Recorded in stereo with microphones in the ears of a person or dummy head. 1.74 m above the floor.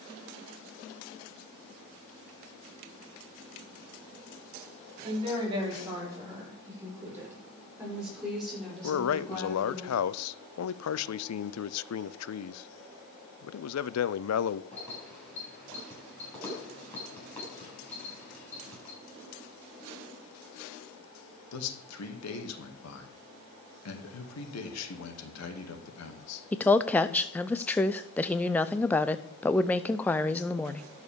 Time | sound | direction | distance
5.0 | a woman speaking | 25° right (ahead or behind) | 7 m
8.8 | a man speaking | 80° left | 0.6 m
14.7 | keys jangling | 15° left (ahead or behind) | 8 m
21.5 | a man speaking | 80° left | 2.5 m
26.5 | a woman speaking | 10° left (ahead or behind) | 0.6 m